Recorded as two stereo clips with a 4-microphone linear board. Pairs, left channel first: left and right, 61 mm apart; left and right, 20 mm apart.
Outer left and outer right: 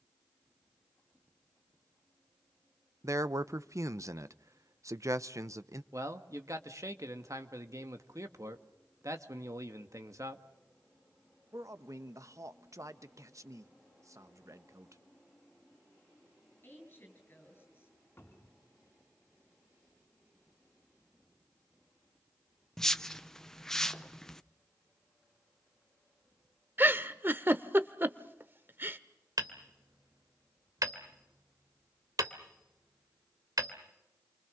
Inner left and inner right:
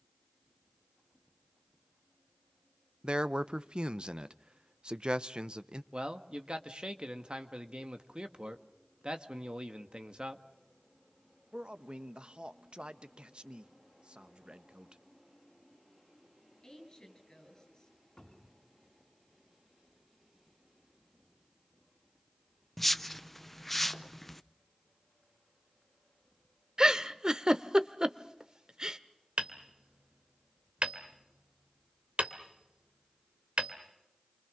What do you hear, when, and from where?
3.0 s a man speaking: 55° right (ahead or behind), 0.7 m
5.9 s a man speaking: 55° right (ahead or behind), 1.8 m
11.5 s a man speaking: 60° right (ahead or behind), 1.2 m
16.6 s a woman speaking: 35° left (ahead or behind), 8 m
18.2 s a cupboard door: 35° left (ahead or behind), 4.5 m
22.8 s a whoosh: 5° left (ahead or behind), 0.8 m
26.8 s a giggle: 35° right (ahead or behind), 0.9 m
29.4 s hammering: 70° right (ahead or behind), 2 m